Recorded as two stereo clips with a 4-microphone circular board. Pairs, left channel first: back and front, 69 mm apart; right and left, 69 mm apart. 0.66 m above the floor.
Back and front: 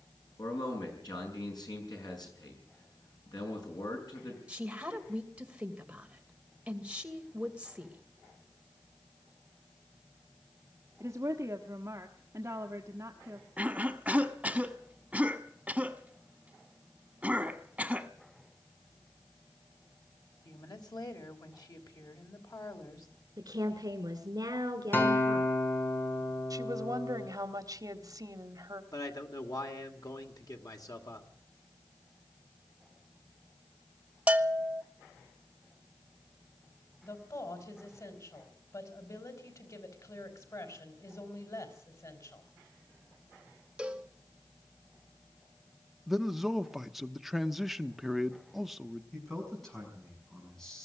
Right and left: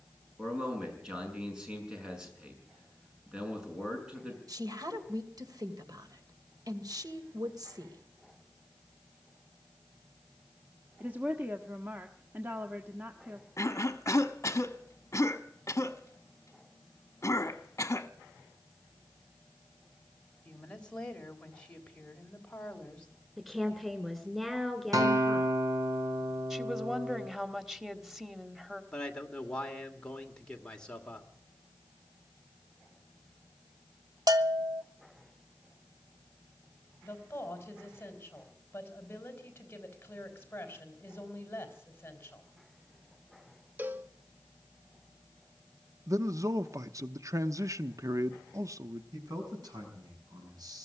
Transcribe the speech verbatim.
For a moment, John Dean seemed to hesitate. Then, with a word to the... She had a week to think about it, and she would see. It is worthy of remark, and Oliver did not feel... Minutes later, when she appeared in the parlors, the campaign was now getting her. She was wondering how much he had seen and heard. But I don't know why I am going to give myself up. The thought is essential, but ability to give it clear expression is only less essential. Then the zoophytes of the transition period also... He felt the tightening on his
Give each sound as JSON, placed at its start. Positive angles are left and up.
{"t": 0.4, "sound": "a man speaking", "azimuth_deg": 165, "distance_m": 6.5}
{"t": 4.5, "sound": "a woman speaking", "azimuth_deg": 75, "distance_m": 2.5}
{"t": 11.0, "sound": "a woman speaking", "azimuth_deg": 30, "distance_m": 1.1}
{"t": 13.6, "sound": "a cough", "azimuth_deg": -65, "distance_m": 1.0}
{"t": 20.4, "sound": "a woman speaking", "azimuth_deg": -165, "distance_m": 2.5}
{"t": 23.4, "sound": "a woman speaking", "azimuth_deg": 5, "distance_m": 2.0}
{"t": 24.9, "sound": "a guitar", "azimuth_deg": 120, "distance_m": 4.5}
{"t": 26.5, "sound": "a woman speaking", "azimuth_deg": 5, "distance_m": 1.5}
{"t": 28.9, "sound": "a man speaking", "azimuth_deg": -165, "distance_m": 2.0}
{"t": 34.3, "sound": "a bell", "azimuth_deg": 70, "distance_m": 1.0}
{"t": 37.0, "sound": "a woman speaking", "azimuth_deg": -150, "distance_m": 4.0}
{"t": 43.8, "sound": "a cowbell", "azimuth_deg": 65, "distance_m": 1.2}
{"t": 46.1, "sound": "a man speaking", "azimuth_deg": 85, "distance_m": 0.8}
{"t": 49.1, "sound": "a man speaking", "azimuth_deg": 95, "distance_m": 5.5}